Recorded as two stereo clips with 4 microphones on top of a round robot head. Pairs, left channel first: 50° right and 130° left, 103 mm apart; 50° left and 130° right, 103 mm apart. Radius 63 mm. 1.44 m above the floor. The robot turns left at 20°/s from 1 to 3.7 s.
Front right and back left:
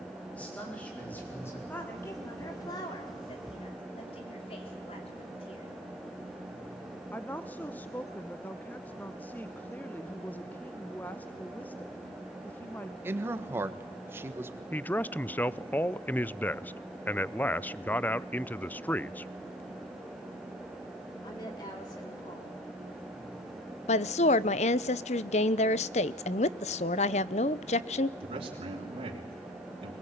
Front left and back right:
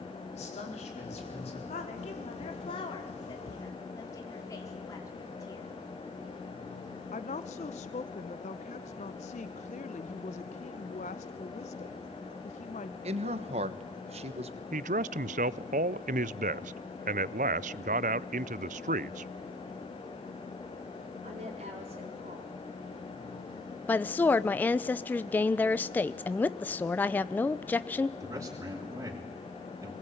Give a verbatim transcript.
Astonishment was Father, give mother a flower, said Lena, lifting her face wet with tears. I've not so spoken that thou canst not see clearly he was a king who asked for wisdom, that he might... In her heart she was... He dressed himself all in his best, and at last got out into the streets. I met Alice in the hall. By the sword my ancestors gained their estates, and with the sword I have no objection... The rest ran away.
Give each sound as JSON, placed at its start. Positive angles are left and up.
{"t": 0.3, "sound": "a man speaking", "azimuth_deg": 30, "distance_m": 5.0}
{"t": 1.7, "sound": "a woman speaking", "azimuth_deg": 30, "distance_m": 4.0}
{"t": 7.1, "sound": "a woman speaking", "azimuth_deg": 25, "distance_m": 0.6}
{"t": 13.0, "sound": "a man speaking", "azimuth_deg": -160, "distance_m": 1.3}
{"t": 14.7, "sound": "a man speaking", "azimuth_deg": -125, "distance_m": 0.5}
{"t": 21.2, "sound": "a woman speaking", "azimuth_deg": -100, "distance_m": 5.0}
{"t": 23.9, "sound": "a woman speaking", "azimuth_deg": -25, "distance_m": 0.7}
{"t": 28.2, "sound": "a man speaking", "azimuth_deg": 165, "distance_m": 3.5}